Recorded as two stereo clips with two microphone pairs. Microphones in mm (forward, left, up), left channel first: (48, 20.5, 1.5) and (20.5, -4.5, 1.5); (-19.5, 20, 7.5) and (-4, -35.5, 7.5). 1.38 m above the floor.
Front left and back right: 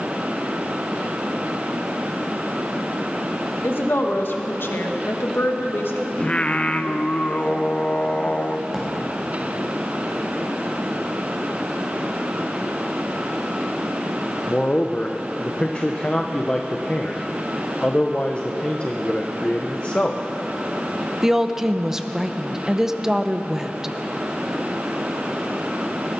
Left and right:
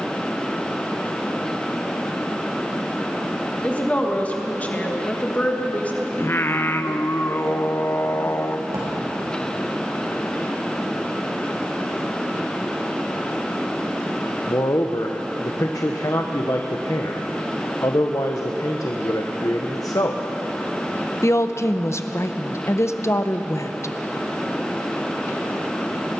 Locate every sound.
3.6 s a woman speaking: 40° left, 1.5 m
6.2 s singing: 80° left, 0.6 m
8.7 s a drawer: 55° right, 4.5 m
14.5 s a man speaking: 95° left, 0.8 m
21.2 s a woman speaking: 145° left, 0.7 m